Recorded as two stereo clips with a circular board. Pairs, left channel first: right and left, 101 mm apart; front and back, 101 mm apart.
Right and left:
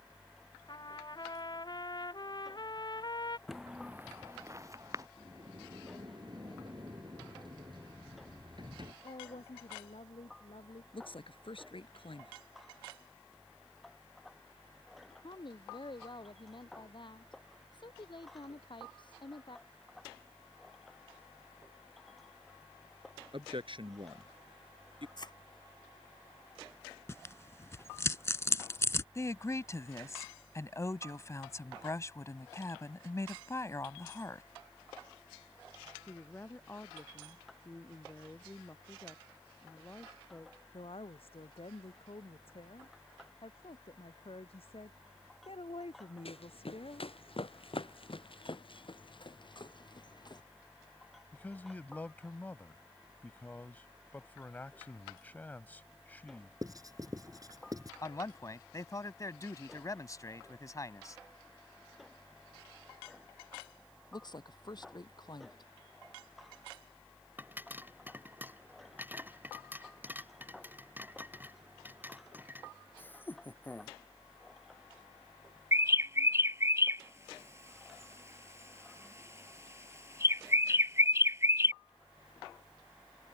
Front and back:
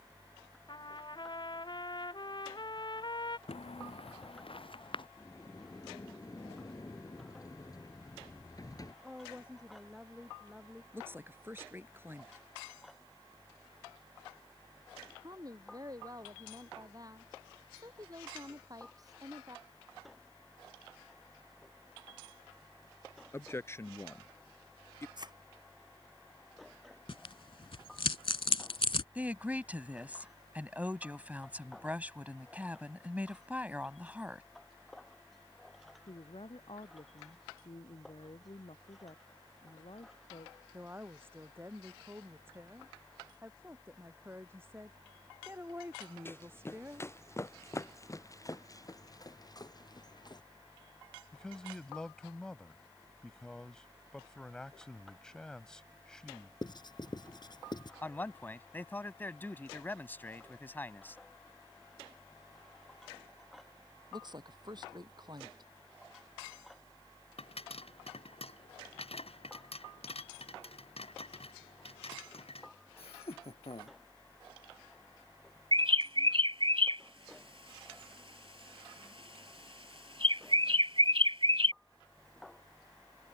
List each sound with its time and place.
0.7 s a trumpet: 45° right
3.5 s footsteps: straight ahead; by 5.1 s 35° left
5.2 s a sliding door: 50° left
9.0 s a woman speaking: 100° right
10.9 s a woman speaking: 115° right
15.2 s a woman speaking: 125° right
23.3 s a man speaking: 65° left
25.2 s a thud: 135° right
27.1 s tearing paper: 30° right
29.1 s a woman speaking: 115° right
36.1 s a woman speaking: 25° right
40.7 s a woman speaking: 110° right
46.2 s running footsteps: 70° right; by 50.4 s 45° right
51.3 s a man speaking: 70° right
56.6 s writing: 40° left
58.0 s a man speaking: 60° right
64.1 s a woman speaking: 135° right
67.4 s a pop: 20° left
73.0 s laughter: 20° right
75.7 s a bird: 150° left